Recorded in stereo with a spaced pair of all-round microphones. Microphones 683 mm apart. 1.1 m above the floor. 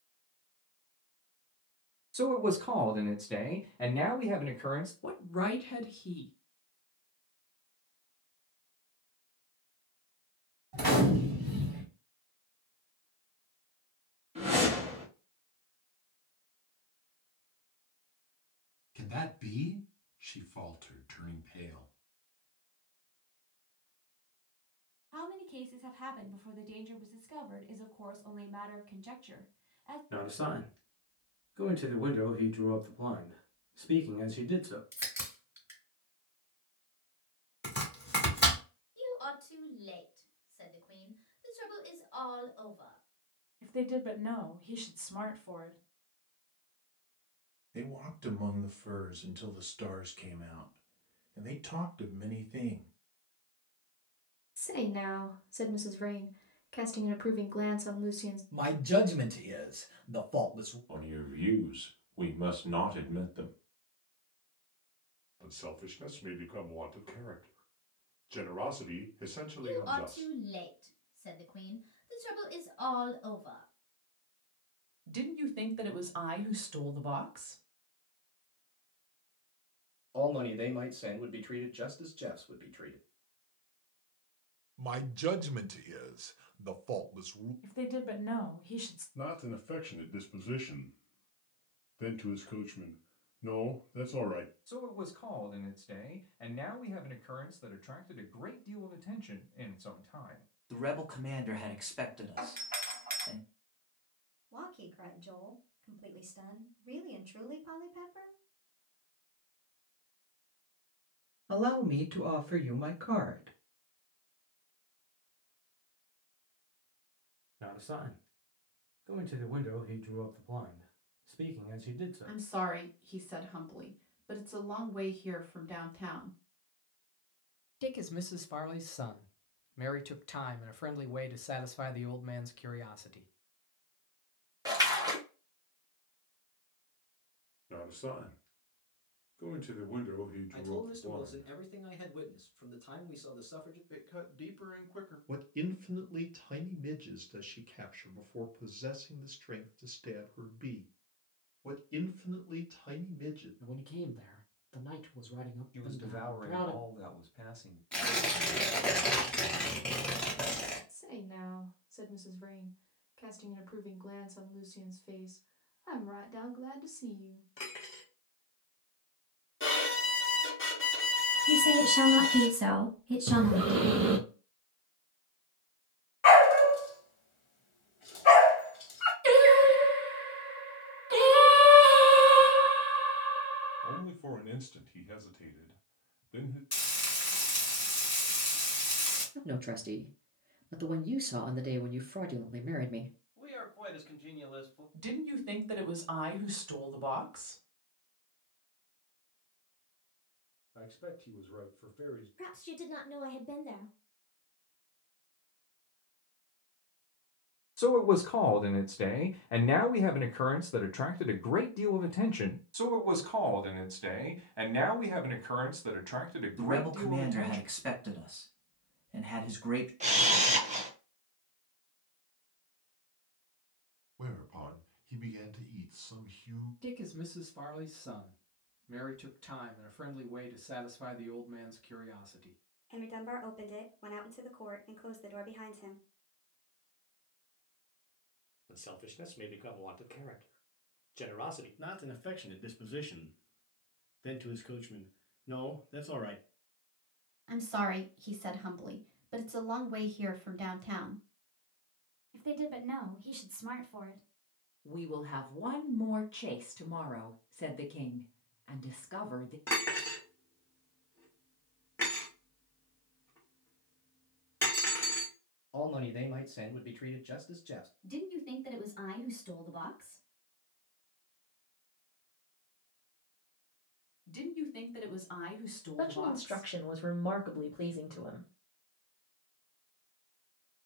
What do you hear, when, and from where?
2.1 s a man speaking: 15° right (ahead or behind), 0.5 m; by 4.9 s 10° left (ahead or behind), 1.3 m
5.0 s a woman speaking: 25° left (ahead or behind), 0.6 m
10.7 s a gunshot: 35° right (ahead or behind), 0.9 m
14.3 s a whoosh: 10° right (ahead or behind), 0.8 m
18.9 s a man speaking: 40° left (ahead or behind), 1.1 m
25.1 s a woman speaking: 35° right (ahead or behind), 1.0 m
30.1 s a man speaking: 20° left (ahead or behind), 1.4 m
34.9 s a crack: 5° right (ahead or behind), 1.0 m
37.6 s chopping: 15° left (ahead or behind), 0.9 m
39.0 s a woman speaking: 35° left (ahead or behind), 1.2 m
43.6 s a woman speaking: 30° right (ahead or behind), 0.8 m
47.7 s a man speaking: 15° right (ahead or behind), 1.4 m
54.6 s a woman speaking: 15° left (ahead or behind), 0.8 m
58.5 s a man speaking: 15° right (ahead or behind), 0.7 m
60.9 s a man speaking: 5° right (ahead or behind), 1.3 m
65.4 s a man speaking: 5° right (ahead or behind), 1.1 m
69.6 s a woman speaking: 40° left (ahead or behind), 1.6 m
75.1 s a woman speaking: 65° right (ahead or behind), 0.8 m
80.1 s a man speaking: 10° right (ahead or behind), 1.0 m
84.8 s a man speaking: 70° right (ahead or behind), 0.5 m
87.6 s a woman speaking: 40° left (ahead or behind), 0.7 m
89.2 s a man speaking: 65° left (ahead or behind), 0.9 m
94.7 s a man speaking: 55° left (ahead or behind), 0.8 m
100.7 s a man speaking: centre (ahead or behind), 1.0 m
102.4 s a doorbell: 15° right (ahead or behind), 0.6 m
104.5 s a woman speaking: 25° right (ahead or behind), 1.2 m
111.5 s a woman speaking: 20° right (ahead or behind), 0.6 m
117.6 s a man speaking: 45° right (ahead or behind), 0.6 m
122.2 s a woman speaking: 5° right (ahead or behind), 1.0 m
127.8 s a man speaking: 60° left (ahead or behind), 0.5 m
134.7 s a splash: 5° right (ahead or behind), 0.6 m
137.7 s a man speaking: 15° left (ahead or behind), 0.9 m
140.5 s a man speaking: 25° left (ahead or behind), 1.1 m
143.9 s a man speaking: 20° left (ahead or behind), 0.9 m
145.3 s a man speaking: 15° right (ahead or behind), 0.6 m
151.6 s a man speaking: 5° left (ahead or behind), 1.3 m
153.6 s a man speaking: 20° left (ahead or behind), 0.7 m
155.7 s a man speaking: 45° left (ahead or behind), 0.9 m
157.9 s tearing paper: centre (ahead or behind), 0.7 m
160.9 s a woman speaking: 5° left (ahead or behind), 1.0 m
167.6 s cutlery clinking: 55° left (ahead or behind), 1.0 m
169.6 s a violin: 20° left (ahead or behind), 0.7 m
171.5 s a woman speaking: 20° right (ahead or behind), 1.5 m
173.3 s breathing: 55° right (ahead or behind), 0.7 m
176.2 s a dog barking: 50° left (ahead or behind), 0.6 m
179.2 s singing: 45° right (ahead or behind), 1.0 m
183.8 s a man speaking: 35° left (ahead or behind), 0.6 m
186.7 s frying: 20° left (ahead or behind), 1.1 m
189.3 s a man speaking: 15° right (ahead or behind), 0.6 m
193.4 s a man speaking: 45° left (ahead or behind), 1.2 m
194.9 s a woman speaking: 50° right (ahead or behind), 0.9 m
200.8 s a man speaking: 25° left (ahead or behind), 0.8 m
202.4 s a woman speaking: 15° left (ahead or behind), 0.6 m
207.8 s a man speaking: 85° left, 0.6 m
212.7 s a man speaking: 40° right (ahead or behind), 0.7 m
216.6 s a man speaking: 20° right (ahead or behind), 1.6 m
220.0 s a camera shutter: 10° right (ahead or behind), 0.6 m
224.2 s a man speaking: 35° right (ahead or behind), 0.7 m
226.8 s a man speaking: 20° right (ahead or behind), 1.5 m
232.9 s a woman speaking: 10° left (ahead or behind), 0.8 m
238.7 s a man speaking: 10° left (ahead or behind), 0.8 m
241.8 s a man speaking: 20° left (ahead or behind), 0.7 m
247.5 s a woman speaking: 50° right (ahead or behind), 0.8 m
252.3 s a woman speaking: 35° right (ahead or behind), 0.7 m
254.8 s a woman speaking: 20° left (ahead or behind), 0.5 m
259.7 s cutlery clinking: 5° left (ahead or behind), 0.7 m
265.7 s a man speaking: 40° left (ahead or behind), 0.5 m
268.0 s a woman speaking: 15° left (ahead or behind), 1.4 m
274.3 s a woman speaking: 45° left (ahead or behind), 1.2 m
276.0 s a woman speaking: 50° left (ahead or behind), 0.6 m